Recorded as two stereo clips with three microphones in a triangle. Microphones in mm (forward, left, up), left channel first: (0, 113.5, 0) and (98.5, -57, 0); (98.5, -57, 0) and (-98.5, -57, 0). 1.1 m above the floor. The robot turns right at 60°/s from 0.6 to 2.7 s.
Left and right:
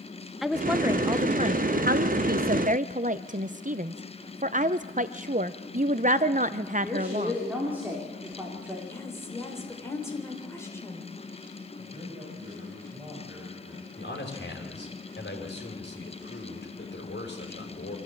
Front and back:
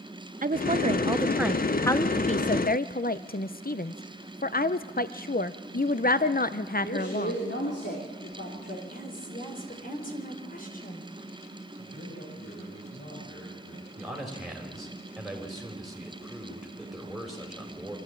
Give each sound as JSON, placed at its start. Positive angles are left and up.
{"t": 0.4, "sound": "a woman speaking", "azimuth_deg": -150, "distance_m": 0.5}
{"t": 6.8, "sound": "a woman speaking", "azimuth_deg": 20, "distance_m": 3.5}
{"t": 8.9, "sound": "a woman speaking", "azimuth_deg": 45, "distance_m": 4.0}
{"t": 11.8, "sound": "a man speaking", "azimuth_deg": 15, "distance_m": 7.0}
{"t": 14.0, "sound": "a man speaking", "azimuth_deg": 90, "distance_m": 5.0}